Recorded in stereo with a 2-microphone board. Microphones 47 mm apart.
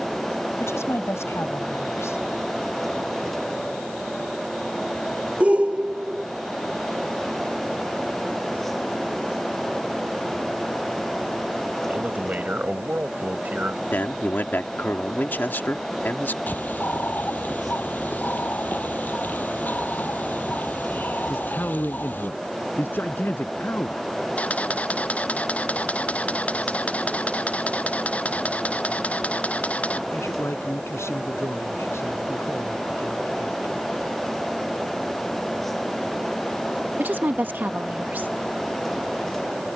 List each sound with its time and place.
0.6 s a woman speaking: 75° left (ahead or behind)
5.4 s a shout: 30° right (ahead or behind)
11.9 s a man speaking: 35° right (ahead or behind)
13.9 s a man speaking: 45° left (ahead or behind)
16.5 s a bird: 40° left (ahead or behind)
21.3 s a man speaking: 45° left (ahead or behind)
24.4 s a camera shutter: 30° left (ahead or behind)
30.1 s a man speaking: 75° left (ahead or behind)
37.0 s a woman speaking: 45° right (ahead or behind)